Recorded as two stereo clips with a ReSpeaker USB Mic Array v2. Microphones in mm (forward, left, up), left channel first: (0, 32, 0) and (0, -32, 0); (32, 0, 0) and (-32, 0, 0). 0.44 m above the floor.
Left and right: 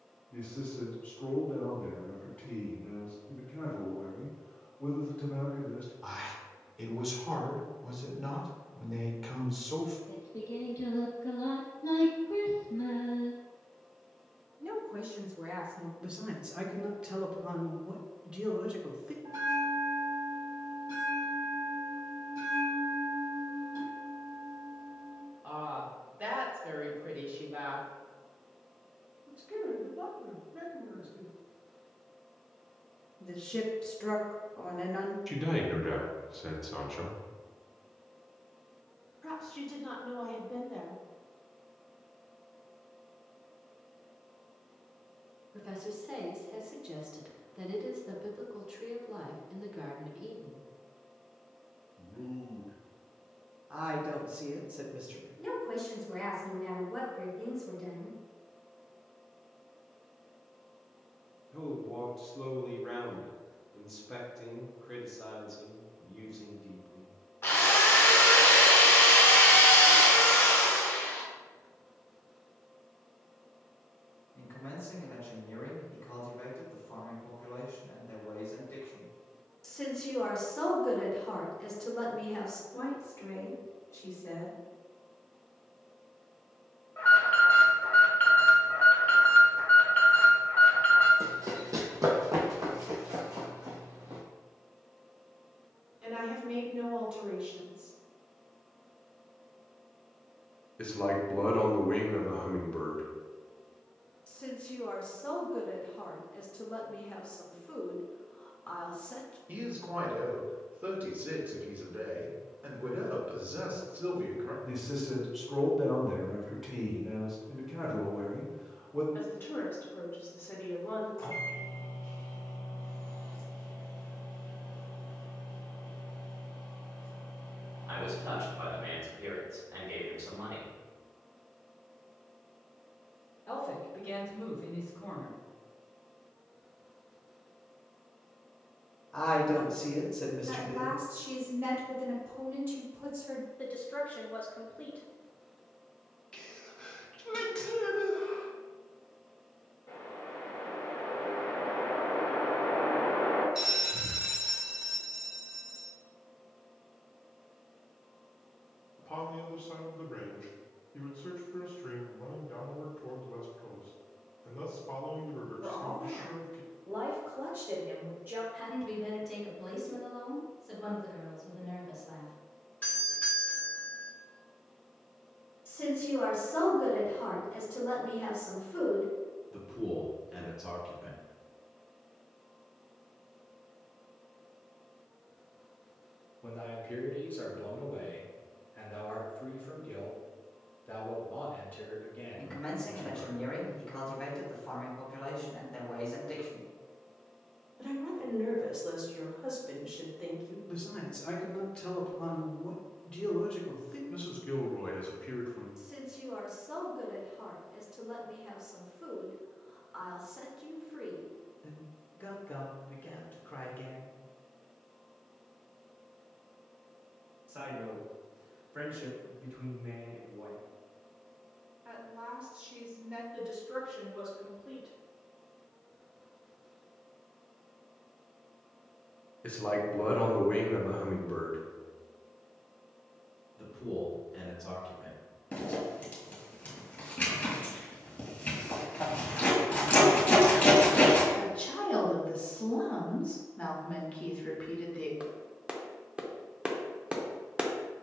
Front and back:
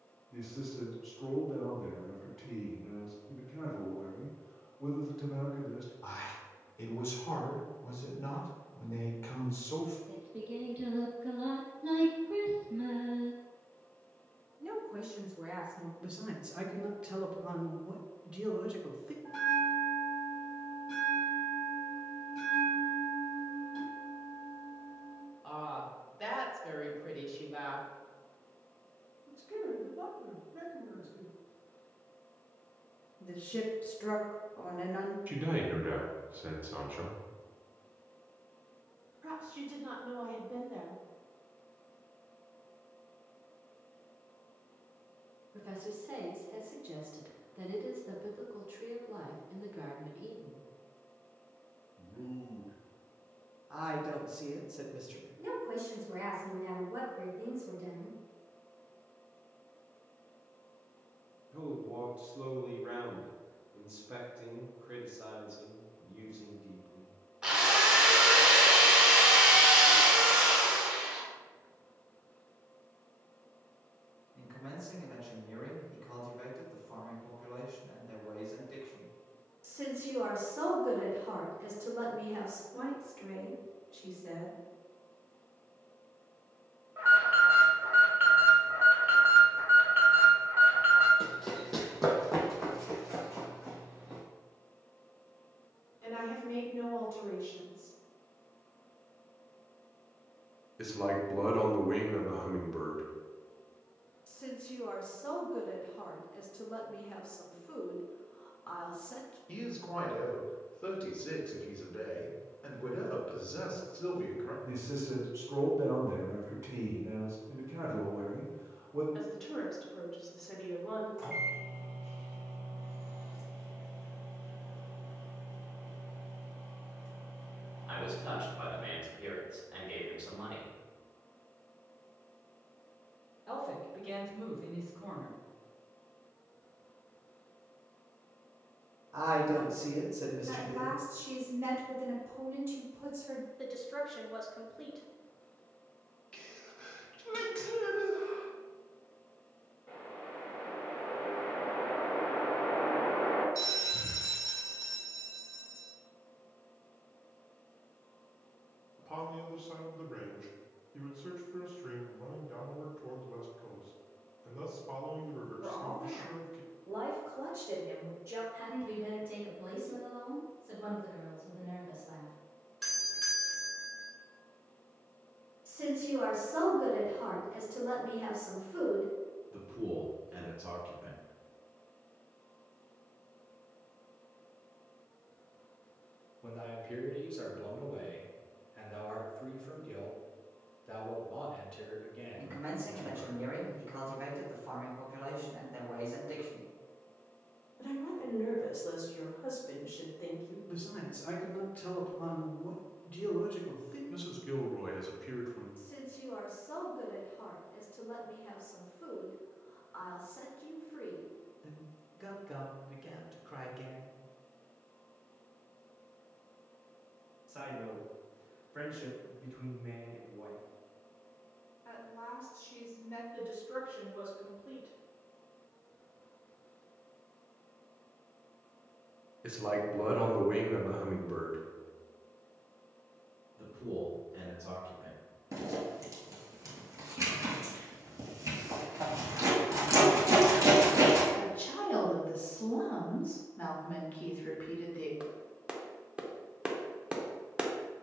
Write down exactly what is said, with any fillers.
The assistant strolled down there after tea and asked in a casual way whether the tobacconist. "Ah, it was hard, was it not, when they had come so f—" "It's beginning to look a lot like Christmas." No questions were asked, no. Besides, I could not tell upon what geological thing. Ah, that's very pretty, Shiva. But Skinner, the butler, recognized it. The ship struck on an un... She died, no doubt, said Sancho. Perhaps she did not know I had been there. Professor Sayce has suggested that it is the biblical tree of life in the Garden of Eden. Rude. I don't see it, said Mister No questions were asked, no matter what great things were done. Philip walked slowly round it, inspecting, criticizing, musing deeply. In commencing electioneering, he cultivated the farming population and their ways and diction. Since you are so good at heart as to let me have quite straight, she said. And I have made no alterations. It's like blood on the wing of a hummingbird. Since you are so good at heart as to let me have some food, I'll set... He is quite old, thirty-six if he's a day, and would ever possess Sylvia Cra... The assistant strolled down there after tea and asked in a casual way whether... As the tourist approaches the city of London... I was touched by the man's appearance and gave him some money. Elphick began to move in his corner. I don't see it, said Mister At last she is met with an opponent who puts her... The destruction was complete. Upon the other side of the range, he would search for a stream running downward toward the west coast, and thus following the rivers, he would be sure of... Life clutched at him with jump. Hadn't we better take a bracelet along? Said one of the girls with a nervous laugh. Since you are so good at heart as to let me have some food... The pool and its occupant. When thy impurities are blown away, and thou art free from guilt, thou wilt not enter again. In commencing electioneering, he cultivated the farming population and their ways and diction. But I'm rather nervous lest your husband should think you... Besides, I could not tell upon what geological thing... Missus Gilroy has appeared from... Since you are so good at heart as to let me have some food, I'll set you free. Then Gum Gum began to cry again. Side note, friendship between man and wife. At last she is met. The destruction was complete. It's like blood on the wing of a hummingbird. The pool and its occupant. A child of the slums? Malcolm and Keith repeated the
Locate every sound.
0.3 s a man speaking: 90° left, 1.5 m
6.0 s a man speaking: 5° right, 1.1 m
10.1 s singing: 115° left, 1.2 m
14.6 s a woman speaking: 120° right, 0.9 m
16.0 s a man speaking: 135° right, 0.7 m
19.2 s a bell: 80° right, 1.9 m
25.4 s a woman speaking: 80° right, 0.9 m
29.3 s a man speaking: 150° right, 1.2 m
33.2 s a woman speaking: 30° left, 0.8 m
35.3 s a man speaking: 175° right, 0.8 m
39.2 s a woman speaking: 165° left, 0.7 m
45.5 s a woman speaking: 155° right, 0.9 m
52.0 s a man speaking: 175° right, 1.6 m
53.7 s a woman speaking: 120° right, 0.8 m
55.4 s a woman speaking: 175° left, 1.7 m
61.5 s a man speaking: 165° left, 0.7 m
67.4 s a drill: 110° left, 0.8 m
74.3 s a man speaking: 95° left, 1.7 m
79.6 s a woman speaking: 165° left, 1.1 m
82.7 s a woman speaking: 80° left, 1.7 m
87.0 s an alarm: 140° left, 0.8 m
91.2 s running footsteps: 80° right, 0.7 m; by 94.2 s 90° right, 2 m
96.0 s a woman speaking: 35° right, 1.5 m
100.8 s a man speaking: 90° left, 0.7 m
104.3 s a woman speaking: 45° left, 0.8 m
109.5 s a man speaking: 50° right, 0.9 m
114.6 s a man speaking: 175° right, 1.3 m
119.1 s a woman speaking: 80° left, 1.1 m
121.2 s a microwave: 100° left, 1.7 m
127.9 s a man speaking: 110° right, 1.7 m
133.5 s a man speaking: 90° left, 1.0 m
139.1 s a woman speaking: 165° left, 1.2 m
140.5 s a woman speaking: 135° right, 1.7 m
143.6 s a woman speaking: 75° left, 0.8 m
146.3 s a sneeze: 40° left, 0.7 m
149.9 s a whoosh: 60° left, 1.6 m
153.6 s a bell: 10° right, 0.7 m
159.0 s a man speaking: 120° left, 1.0 m
165.6 s a woman speaking: 130° right, 1.5 m
168.5 s a woman speaking: 175° right, 1.4 m
172.8 s a doorbell: 90° left, 1.7 m
175.7 s a woman speaking: 135° left, 1.8 m
179.5 s a man speaking: 165° right, 0.8 m
186.4 s a man speaking: 60° left, 1.1 m
192.4 s a man speaking: 160° left, 1.5 m
197.8 s a woman speaking: 35° right, 1.3 m
200.7 s a man speaking: 30° left, 1.1 m
204.1 s a man speaking: 75° left, 0.8 m
205.8 s a woman speaking: 15° right, 1.0 m
211.6 s a man speaking: 95° left, 0.9 m
217.5 s a man speaking: 110° right, 1.6 m
221.8 s a woman speaking: 30° right, 1.0 m
223.3 s a woman speaking: 160° right, 1.5 m
229.4 s a man speaking: 125° left, 0.8 m
233.6 s a man speaking: 165° left, 1.0 m
235.5 s a zipper: 155° left, 1.6 m
241.3 s a woman speaking: 35° left, 0.9 m
245.2 s a clap: 135° right, 0.5 m